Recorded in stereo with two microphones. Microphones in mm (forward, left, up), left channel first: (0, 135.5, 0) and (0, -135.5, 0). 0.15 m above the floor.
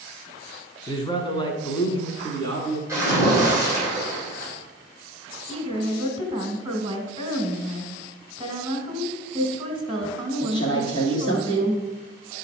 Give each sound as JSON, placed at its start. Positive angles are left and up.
{"t": 0.9, "sound": "a man speaking", "side_deg": 15, "distance_m": 1.1}
{"t": 2.9, "sound": "a splash", "side_deg": -10, "distance_m": 4.0}
{"t": 5.5, "sound": "a woman speaking", "side_deg": -20, "distance_m": 1.3}
{"t": 10.4, "sound": "a woman speaking", "side_deg": 15, "distance_m": 2.0}